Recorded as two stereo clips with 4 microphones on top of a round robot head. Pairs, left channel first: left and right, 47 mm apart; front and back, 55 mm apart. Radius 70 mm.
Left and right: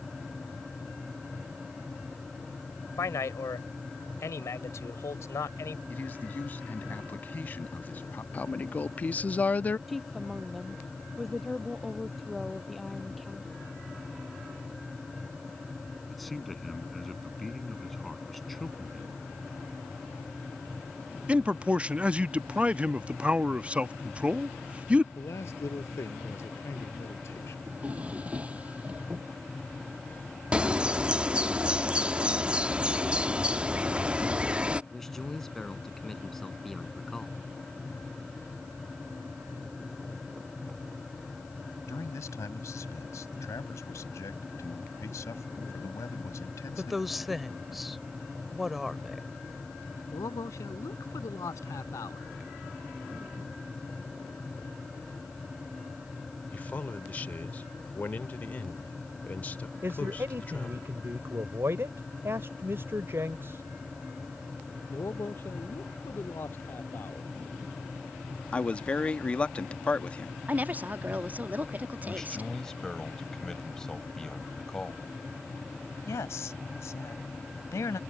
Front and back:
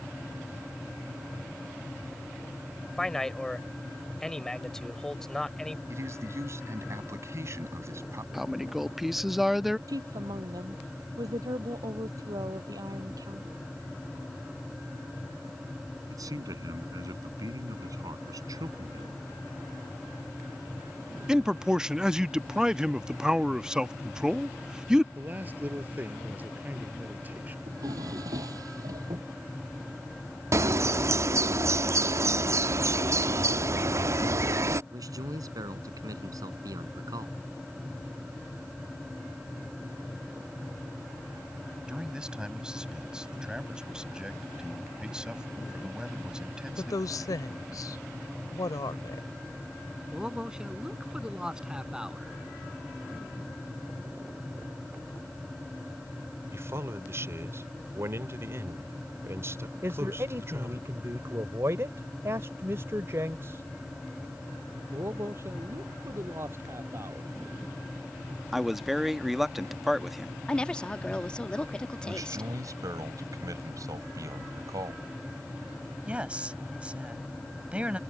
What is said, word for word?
Finite, or any magnitude, holds not any... It is the use and application of this power. How many gold pieces are there? Chief among them was the terrible overthrow of the Iron Council. It seemed to him as if the beating of his heart was choking him. In proportion as you deprive him of the power of self-control, you... The last little thing was a kind of meditation. It was Julian Sparrow to commit himself beyond recall. During this time of suspense, the trappers were subjected to great suffering, for the weather was intensely... But those cold. Things, what are they? Orville shall look for the lost half hour. He followed the chaise, went into the inn, and stuck Is close there anything to we can do to avoid it? Asked Mister Jenks. Orville shall look for the lost half hour. I was very reluctant to part with him. I never saw a girl with so little critical taste. Was Julian Sparrow to commit himself beyond recall? Yes, he said. They are not...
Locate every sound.
3.0 s a man speaking: 80° left
5.9 s a man speaking: 145° left
8.3 s a woman speaking: 100° left
9.9 s a woman speaking: straight behind
16.1 s a man speaking: straight behind
21.3 s a man speaking: 115° right
25.1 s a man speaking: 125° left
27.7 s a drawer: 155° right
30.5 s a bird: 155° right
34.9 s a man speaking: 175° left
41.9 s a man speaking: 105° left
46.8 s a woman speaking: 5° right
50.1 s a man speaking: 105° left
56.5 s a man speaking: 145° left
59.8 s a man speaking: 130° right
64.9 s a man speaking: 140° left
68.5 s a man speaking: 100° left
70.5 s a woman speaking: 65° right
72.0 s a man speaking: 170° left
76.1 s a woman speaking: 115° left